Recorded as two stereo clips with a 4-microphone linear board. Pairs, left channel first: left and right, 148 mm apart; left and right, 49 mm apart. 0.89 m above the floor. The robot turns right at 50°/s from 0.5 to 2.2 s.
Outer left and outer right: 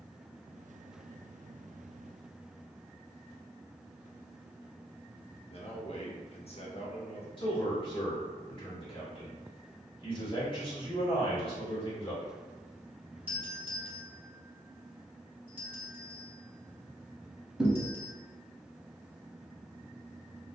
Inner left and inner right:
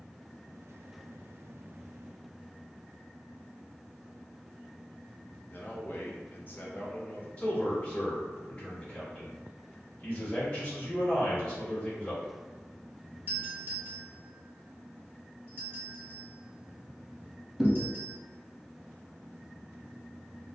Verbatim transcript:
Then I'll wait and send out another. Silver, sir, returned the captain. He's as anxious as you and I to smother things up.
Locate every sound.
5.5 s a man speaking: 45° left (ahead or behind), 0.9 m
7.4 s a man speaking: 35° left (ahead or behind), 1.9 m
13.3 s a doorbell: 35° right (ahead or behind), 1.3 m
17.6 s a thud: 5° right (ahead or behind), 0.9 m